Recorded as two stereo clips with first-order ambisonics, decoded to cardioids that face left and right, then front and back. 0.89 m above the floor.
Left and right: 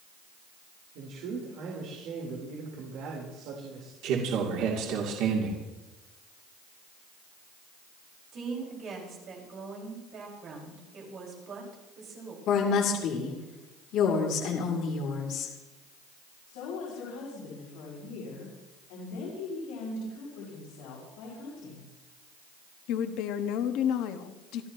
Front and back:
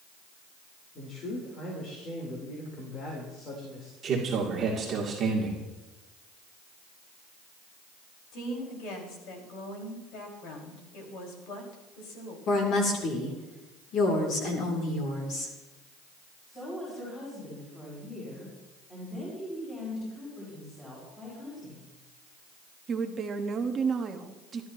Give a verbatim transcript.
In truth, I am ashamed of even combating such a mistake. Chips overhead still standing. Seen against that glowing background, it was but the silhouette. For I must be yours and only yours. So was her husband for a year, and then he began to comfort himself by hunting. You would bear no denial. De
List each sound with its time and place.
0.9 s a man speaking: 55° right, 3.5 m
4.0 s a man speaking: 120° right, 2.5 m
8.3 s a woman speaking: 35° right, 5 m
12.5 s a woman speaking: 50° left, 3 m
16.5 s a woman speaking: 85° left, 6 m
22.9 s a woman speaking: 115° left, 1.3 m